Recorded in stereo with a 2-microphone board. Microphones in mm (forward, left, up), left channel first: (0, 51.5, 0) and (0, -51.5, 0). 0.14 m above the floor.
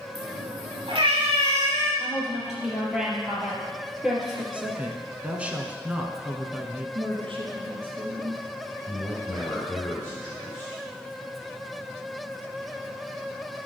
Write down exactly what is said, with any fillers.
I'm old enough to be your grandfather. Okay, thou shalt not covet thy neighbor. Nor the children of children. Nor never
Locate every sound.
0.1 s a cat meowing: 60° right (ahead or behind), 4 m; by 1.9 s 45° right (ahead or behind), 5 m
2.0 s a woman speaking: 5° right (ahead or behind), 3.5 m
4.5 s a woman speaking: 15° right (ahead or behind), 1.6 m
7.0 s a woman speaking: 65° right (ahead or behind), 3.5 m
8.9 s a man speaking: 25° left (ahead or behind), 4.5 m